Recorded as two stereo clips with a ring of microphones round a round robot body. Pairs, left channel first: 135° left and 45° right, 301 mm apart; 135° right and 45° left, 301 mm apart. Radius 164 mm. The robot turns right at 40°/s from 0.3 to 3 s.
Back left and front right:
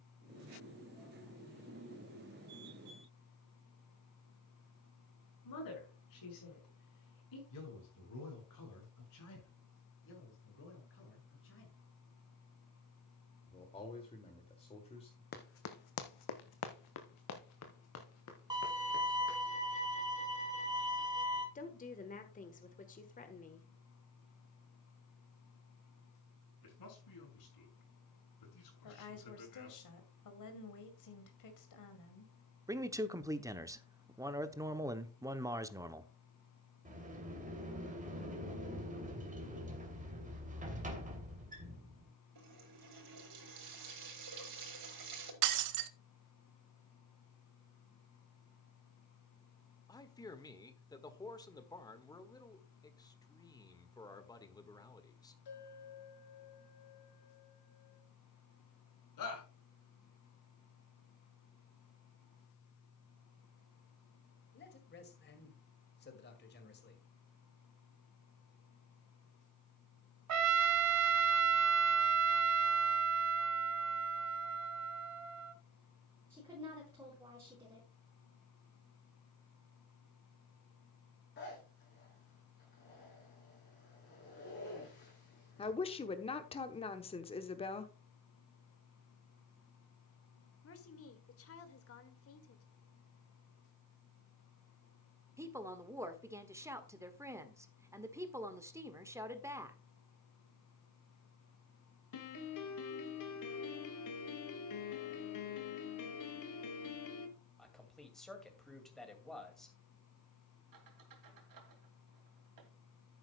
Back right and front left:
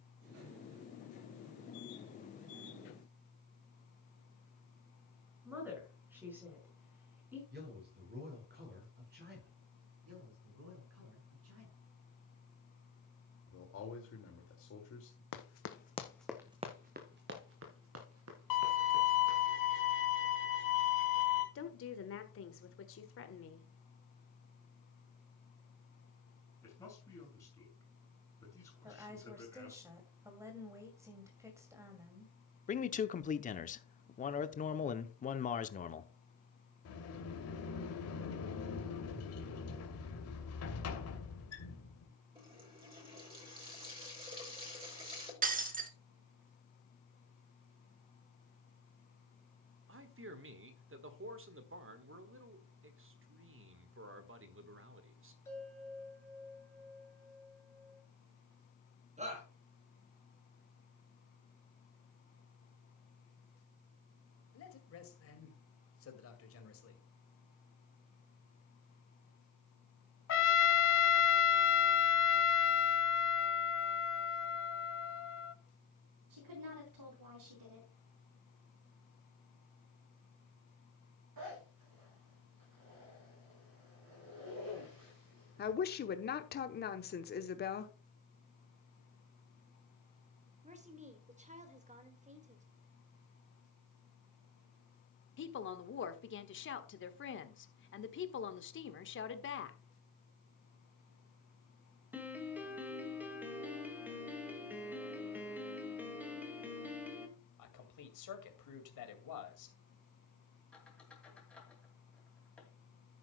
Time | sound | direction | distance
5.5 | a woman speaking | 130° left | 6 m
7.5 | a man speaking | 105° left | 6 m
10.0 | a man speaking | 85° left | 6.5 m
13.5 | a man speaking | 160° right | 1.9 m
15.3 | running footsteps | 165° right | 1.4 m
18.5 | a violin | 120° right | 4 m
21.6 | a woman speaking | 165° right | 1.4 m
26.6 | a man speaking | 145° left | 6 m
28.8 | a woman speaking | 125° left | 2.5 m
32.7 | a man speaking | 110° right | 0.8 m
36.9 | a sliding door | 105° right | 2.5 m
42.4 | a running tap | 30° right | 5 m
45.4 | breaking glass | 20° right | 0.8 m
49.9 | a man speaking | 65° left | 1.5 m
55.5 | a bell | 145° left | 6 m
59.2 | a shout | 115° left | 5.5 m
64.5 | a man speaking | 175° right | 2 m
70.3 | a trumpet | 85° right | 0.6 m
76.3 | a woman speaking | 35° left | 4 m
81.4 | a zipper | 80° left | 7 m
85.6 | a woman speaking | 165° right | 1.0 m
90.6 | a woman speaking | 105° left | 1.9 m
95.4 | a woman speaking | 120° right | 1.4 m
102.1 | a piano | 130° left | 2 m
107.6 | a man speaking | 135° right | 2 m
110.7 | a squeak | 50° right | 2.5 m